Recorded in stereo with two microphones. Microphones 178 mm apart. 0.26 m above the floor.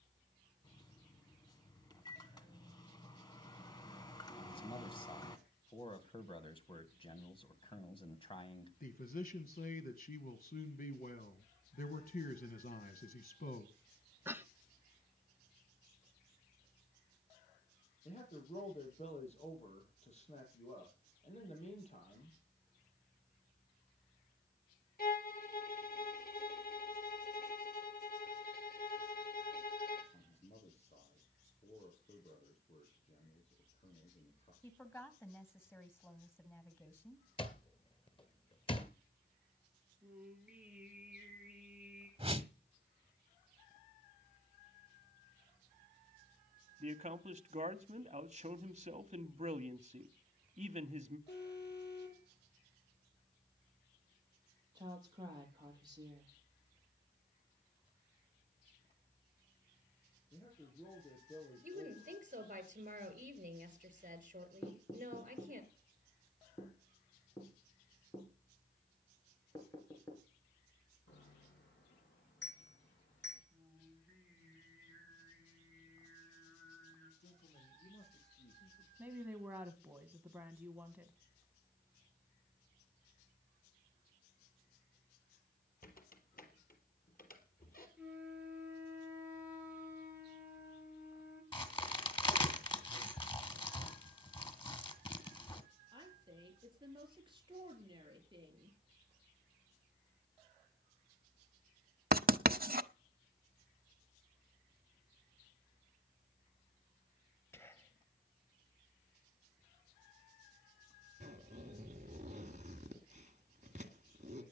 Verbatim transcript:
It's mother's side. Four of her brothers were generals or colonels and triumphant. The physicians say that she will soon be well. There were tears in his eyes as he spoke. They have to roll their bellies over to snap you up. And in the meantime, on his mother's side, four of her brothers were generals or colonels in the... He forgot the necessary slowness of navigation. The accomplished guardsman outshone himself in brilliancy. Even his... Child's cry caught his ear. You have to roll their bellies. You wouldn't think so by tomorrow evening, Esther said shortly. No, I can't. Maybe they were out of boys of the brand you wanted. I say it's the most extraordinary thing.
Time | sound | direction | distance
0.6 | a microwave | 25° left (ahead or behind) | 1.7 m
4.4 | a man speaking | 30° left (ahead or behind) | 1.9 m
8.8 | a man speaking | 55° left (ahead or behind) | 1.6 m
14.2 | a cough | 15° right (ahead or behind) | 1.0 m
18.1 | a man speaking | 40° left (ahead or behind) | 8 m
25.0 | a violin | 60° left (ahead or behind) | 4 m
30.1 | a man speaking | 35° left (ahead or behind) | 6.5 m
34.6 | a woman speaking | 10° left (ahead or behind) | 1.8 m
37.4 | an alarm clock | 30° left (ahead or behind) | 1.7 m
40.0 | singing | 5° right (ahead or behind) | 7 m
42.2 | a whoosh | 30° right (ahead or behind) | 1.2 m
46.8 | a man speaking | 40° right (ahead or behind) | 1.3 m
51.3 | an alarm | 65° left (ahead or behind) | 9.5 m
54.8 | a woman speaking | 20° right (ahead or behind) | 7.5 m
60.3 | a man speaking | 20° left (ahead or behind) | 4.5 m
61.6 | a woman speaking | 45° right (ahead or behind) | 5 m
64.6 | knocking | 20° left (ahead or behind) | 4.5 m
71.1 | a bicycle bell | 85° left | 9 m
73.5 | singing | 10° right (ahead or behind) | 8 m
77.2 | a man speaking | 80° left | 9.5 m
79.0 | a woman speaking | 10° right (ahead or behind) | 1.6 m
85.8 | a squeak | 55° left (ahead or behind) | 3.5 m
88.0 | a flute | 5° right (ahead or behind) | 5 m
91.5 | a crack | 25° left (ahead or behind) | 2.5 m
95.9 | a woman speaking | 25° right (ahead or behind) | 5.5 m
102.1 | writing | 60° right (ahead or behind) | 0.6 m
107.5 | whispering | 15° left (ahead or behind) | 1.0 m
111.2 | a zipper | 45° right (ahead or behind) | 2 m